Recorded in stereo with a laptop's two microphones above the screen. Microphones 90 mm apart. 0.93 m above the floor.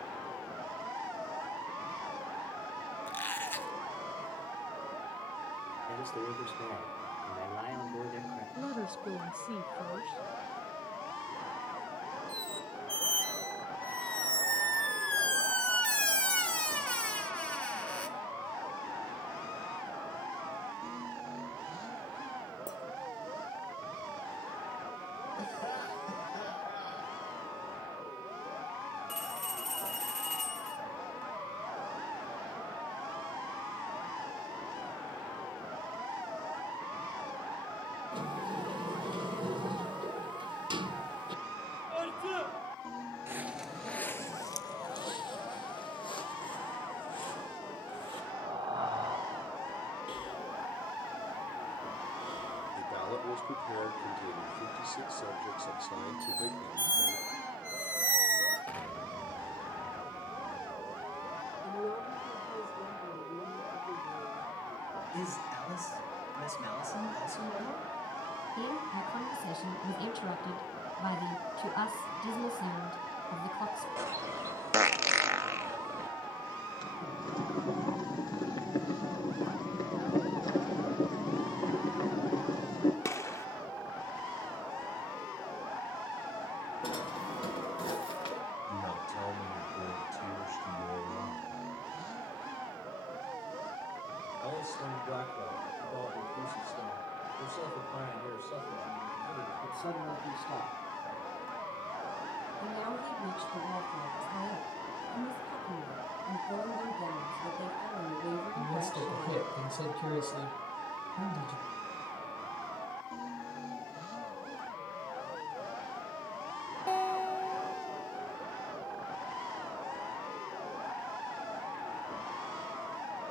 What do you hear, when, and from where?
3.1 s a squeak: 25° left (ahead or behind), 1.1 m
5.9 s a man speaking: 15° left (ahead or behind), 3.5 m
8.6 s a woman speaking: 10° right (ahead or behind), 0.6 m
12.3 s a squeak: 15° left (ahead or behind), 3 m
22.7 s a clink: 50° left (ahead or behind), 1.9 m
25.4 s laughter: 55° left (ahead or behind), 5.5 m
29.1 s a bell: 5° left (ahead or behind), 3.5 m
38.1 s a sliding door: 65° right (ahead or behind), 0.8 m
41.9 s a scream: 10° right (ahead or behind), 2 m
43.3 s footsteps: 30° right (ahead or behind), 1.2 m; by 48.2 s 75° left (ahead or behind), 5.5 m
48.3 s breathing: 60° right (ahead or behind), 1.0 m
50.1 s breathing: 70° left (ahead or behind), 1.2 m
52.8 s a man speaking: 80° left, 2.5 m
56.2 s a squeak: 20° right (ahead or behind), 1.7 m
58.7 s an explosion: 20° left (ahead or behind), 2.0 m
61.6 s a woman speaking: 40° left (ahead or behind), 2.5 m
65.1 s a man speaking: 30° left (ahead or behind), 6 m
68.6 s a woman speaking: 55° left (ahead or behind), 7 m
74.0 s a bird: 30° right (ahead or behind), 1.4 m
76.8 s boiling: 50° left (ahead or behind), 4 m
83.0 s a gunshot: 30° left (ahead or behind), 0.6 m
86.8 s a drawer: 75° left (ahead or behind), 6.5 m
88.7 s a man speaking: 35° left (ahead or behind), 5 m
94.4 s a man speaking: 25° left (ahead or behind), 4.5 m
99.6 s a man speaking: 60° left (ahead or behind), 6.5 m
102.6 s a woman speaking: 60° left (ahead or behind), 8.5 m
108.5 s a man speaking: 65° left (ahead or behind), 9.5 m
116.9 s a guitar: 20° left (ahead or behind), 0.6 m